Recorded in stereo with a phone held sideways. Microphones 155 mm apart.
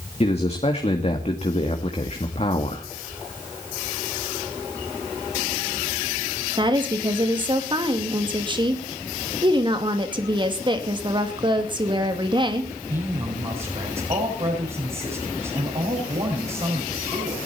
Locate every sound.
0.2 s a man speaking: 40° left (ahead or behind), 1.9 m
6.6 s a woman speaking: 30° right (ahead or behind), 2.5 m
12.9 s a woman speaking: 40° right (ahead or behind), 6 m